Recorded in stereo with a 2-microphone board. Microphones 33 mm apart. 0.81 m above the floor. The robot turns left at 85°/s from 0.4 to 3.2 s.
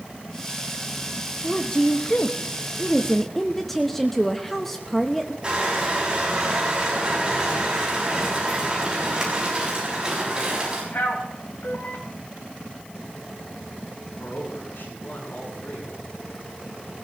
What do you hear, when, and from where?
1.4 s a woman speaking: 160° left, 0.9 m; by 5.3 s 10° left, 0.9 m
5.4 s crushing: 25° right (ahead or behind), 6.5 m
10.9 s a man speaking: 80° left, 5.5 m
14.2 s a man speaking: 70° left (ahead or behind), 8 m